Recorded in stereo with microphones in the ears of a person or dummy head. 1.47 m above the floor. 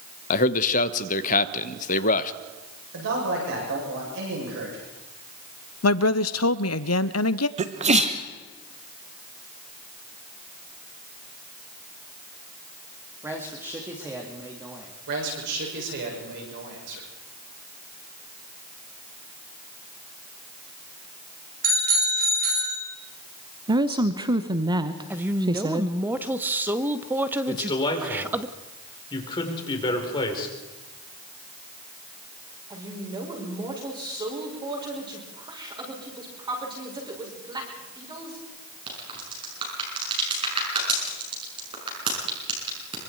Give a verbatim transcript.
I heard the shouts of their captains. They rushed. A dog like that don't want any encouragement. My brothers told me again and again. Ransford shook his head and made no answer. Ransford shook his head and made no answer. There is some truth in that. Have you no said. immortal soul porter that it's you... It's delightful. Other... You couldn't be better placed. Have you no immortal soul porter that you crush other people's property as if it was black beetles?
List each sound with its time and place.
0.3 s a man speaking: 35° left (ahead or behind), 1.1 m
2.9 s a man speaking: 60° right (ahead or behind), 8 m
5.8 s a woman speaking: 75° left (ahead or behind), 0.6 m
7.6 s a sneeze: 25° right (ahead or behind), 1.7 m
13.2 s a man speaking: 5° right (ahead or behind), 2.5 m
15.1 s a man speaking: 55° right (ahead or behind), 7 m
21.6 s a bicycle bell: 35° right (ahead or behind), 4 m
23.7 s a woman speaking: 15° right (ahead or behind), 0.8 m
25.1 s a woman speaking: 20° right (ahead or behind), 0.8 m
27.5 s a man speaking: 15° left (ahead or behind), 4 m
32.7 s a woman speaking: 15° right (ahead or behind), 6.5 m
38.9 s a crack: 40° right (ahead or behind), 6.5 m